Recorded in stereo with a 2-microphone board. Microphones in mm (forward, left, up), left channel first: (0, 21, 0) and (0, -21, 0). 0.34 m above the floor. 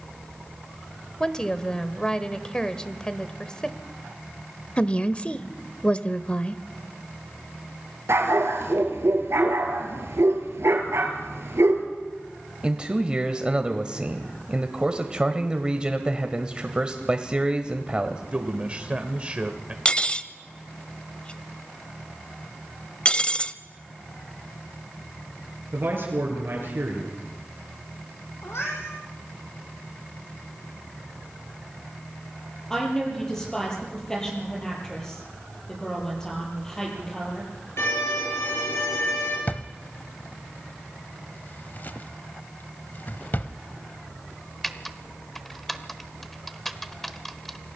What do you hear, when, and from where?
1.2 s a woman speaking: 20° left (ahead or behind), 1.2 m
4.8 s a woman speaking: 30° left (ahead or behind), 0.9 m
8.1 s a dog barking: 85° right, 3 m
12.6 s a man speaking: 25° right (ahead or behind), 1.3 m
18.3 s a man speaking: 30° right (ahead or behind), 1.3 m
19.9 s cutlery clinking: 25° left (ahead or behind), 0.8 m
25.7 s a man speaking: 55° right (ahead or behind), 7 m
28.4 s a cat meowing: 80° left, 6.5 m
32.7 s a woman speaking: 15° left (ahead or behind), 9 m
37.8 s a violin: 80° left, 6.5 m
39.5 s a drawer: 50° left (ahead or behind), 0.5 m
44.6 s typing on a keyboard: 5° left (ahead or behind), 1.1 m